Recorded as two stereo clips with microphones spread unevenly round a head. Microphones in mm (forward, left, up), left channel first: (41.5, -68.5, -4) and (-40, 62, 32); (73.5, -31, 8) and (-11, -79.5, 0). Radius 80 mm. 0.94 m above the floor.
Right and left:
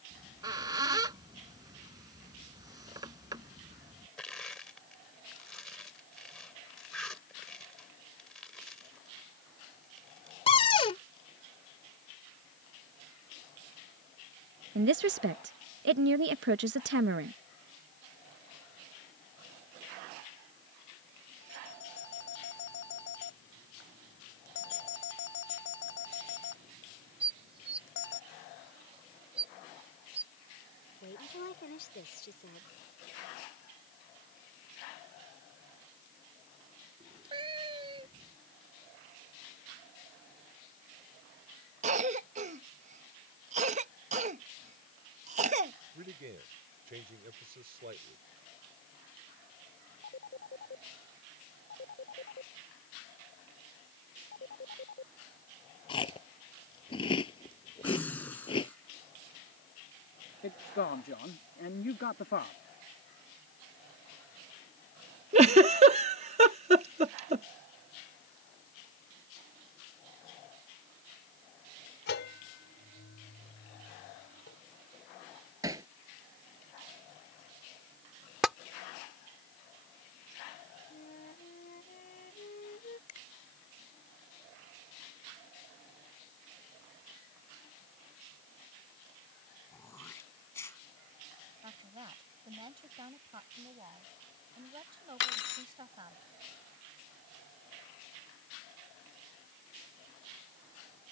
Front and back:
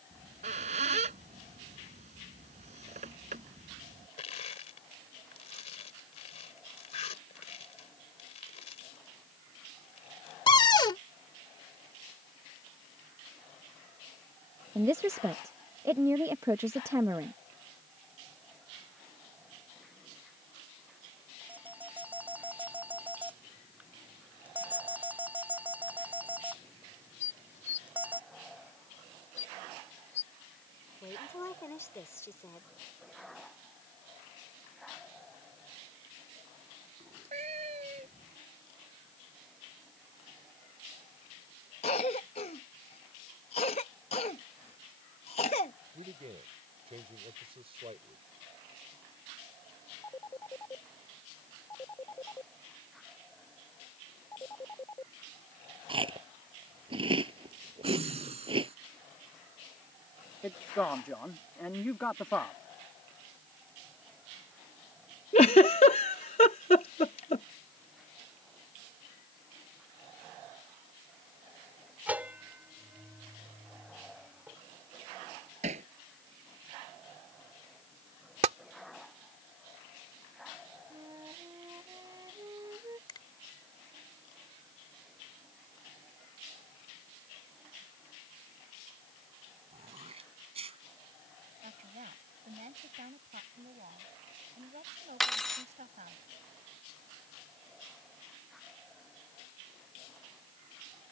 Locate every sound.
0.1 s a squeak: 175° right
4.2 s crushing: 30° left
10.5 s a cupboard door: 5° left
14.8 s a woman speaking: 140° left
21.4 s a phone ringing: 75° right
27.2 s dishes clattering: 65° left
31.0 s a woman speaking: 30° right
37.0 s a cat meowing: 175° left
41.8 s a cough: 70° left
45.9 s a man speaking: 160° left
50.0 s a phone ringing: 30° right
55.9 s chewing: 120° right
57.8 s laughter: 140° right
60.4 s a man speaking: 45° right
65.3 s a giggle: 75° left
72.1 s a bell: 75° right
75.6 s hammering: 170° right
78.4 s tapping: 160° right
80.9 s a flute: 100° right
83.1 s a finger snap: 15° right
89.7 s throat clearing: 135° right
91.6 s a woman speaking: 175° right
95.2 s cutlery clinking: 60° right